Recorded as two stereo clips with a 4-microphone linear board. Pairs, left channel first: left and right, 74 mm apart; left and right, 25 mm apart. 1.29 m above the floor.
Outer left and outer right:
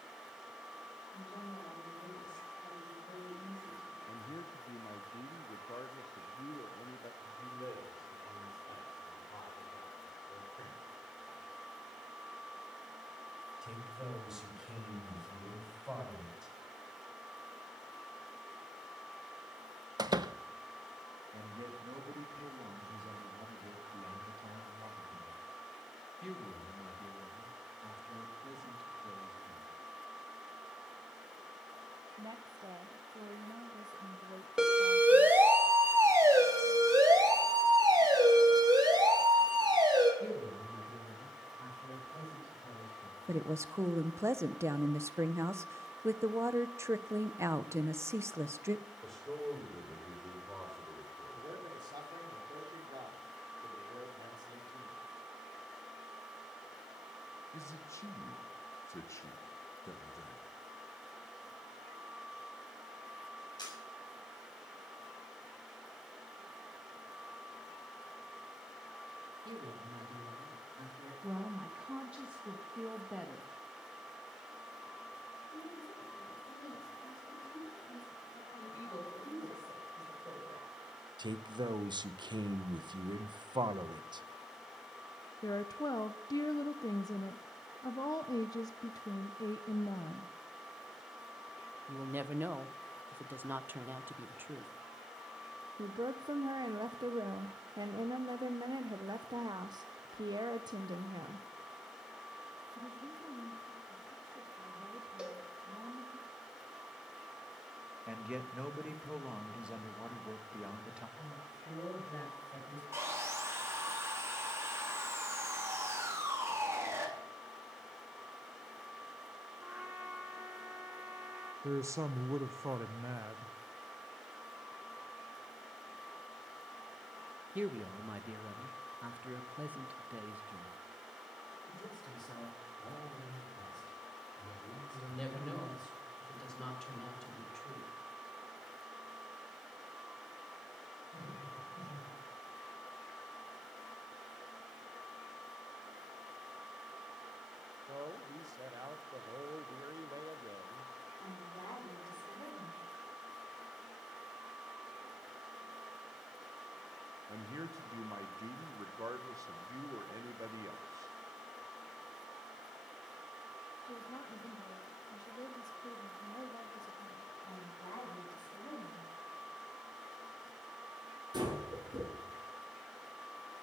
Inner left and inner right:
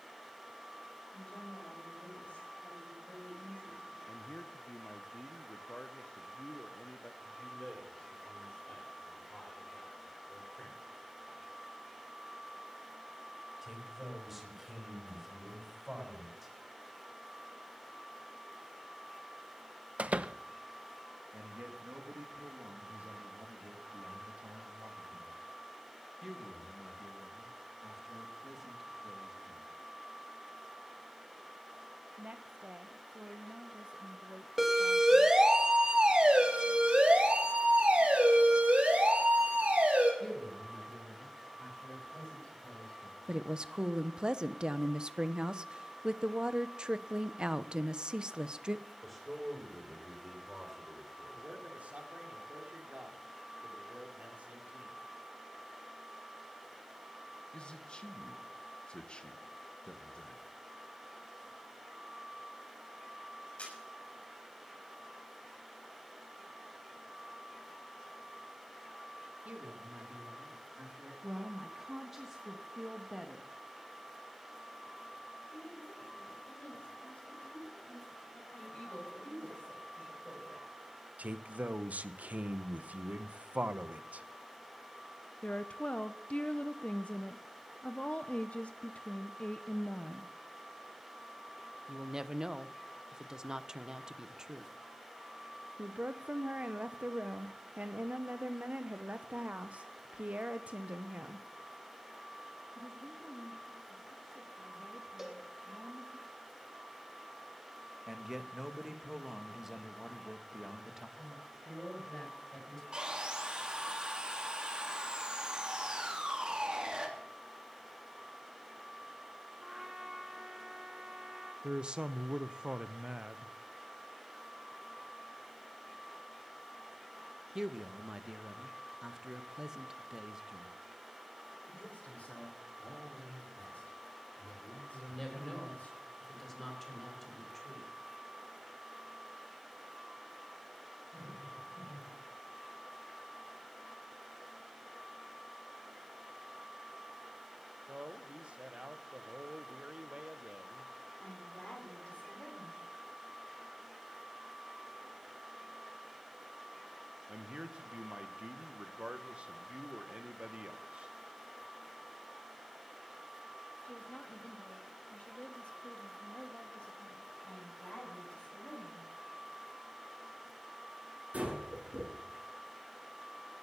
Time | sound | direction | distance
1.1 | a woman speaking | 80° left | 5.5 m
4.1 | a man speaking | 70° left (ahead or behind) | 0.8 m
7.2 | a man speaking | 55° left (ahead or behind) | 4.5 m
13.6 | a man speaking | 5° right (ahead or behind) | 4 m
20.0 | a door slam | 60° right (ahead or behind) | 0.5 m
21.3 | a man speaking | 80° right | 2 m
26.2 | a man speaking | 5° right (ahead or behind) | 2 m
32.2 | a woman speaking | 60° right (ahead or behind) | 1.2 m
34.6 | a siren | 10° right (ahead or behind) | 2.5 m
40.2 | a man speaking | 55° left (ahead or behind) | 5.5 m
43.3 | a woman speaking | 35° right (ahead or behind) | 0.7 m
49.0 | a man speaking | centre (ahead or behind) | 3.5 m
51.3 | a man speaking | 70° right (ahead or behind) | 3.5 m
57.5 | a man speaking | 40° left (ahead or behind) | 1.3 m
63.6 | a camera shutter | 70° left (ahead or behind) | 7 m
69.5 | a man speaking | 85° right | 3 m
71.2 | a woman speaking | 15° right (ahead or behind) | 1.4 m
75.5 | a woman speaking | 65° left (ahead or behind) | 7.5 m
78.6 | a woman speaking | 55° left (ahead or behind) | 7.5 m
81.2 | a man speaking | 80° right | 0.8 m
85.4 | a woman speaking | 55° left (ahead or behind) | 0.7 m
91.9 | a woman speaking | 25° right (ahead or behind) | 0.8 m
95.8 | a woman speaking | 65° right (ahead or behind) | 0.8 m
102.8 | a woman speaking | 5° left (ahead or behind) | 2.5 m
105.2 | a cowbell | 15° right (ahead or behind) | 3 m
108.1 | a man speaking | 15° right (ahead or behind) | 1.6 m
111.2 | a woman speaking | 25° left (ahead or behind) | 5.5 m
112.9 | sawing | 35° right (ahead or behind) | 3 m
119.6 | a trumpet | 20° right (ahead or behind) | 2.5 m
121.6 | a man speaking | 40° right (ahead or behind) | 0.5 m
127.5 | a man speaking | 20° right (ahead or behind) | 0.9 m
131.7 | a man speaking | 80° left | 4.5 m
134.9 | a woman speaking | 10° left (ahead or behind) | 4.5 m
141.1 | laughter | 85° left | 7.5 m
147.9 | a man speaking | 55° right (ahead or behind) | 0.9 m
151.2 | a woman speaking | 85° left | 5 m
157.3 | a man speaking | 50° right (ahead or behind) | 1.3 m
163.8 | a woman speaking | 60° left (ahead or behind) | 1.9 m
167.4 | a woman speaking | 75° left (ahead or behind) | 9 m
171.3 | breathing | 70° right (ahead or behind) | 6 m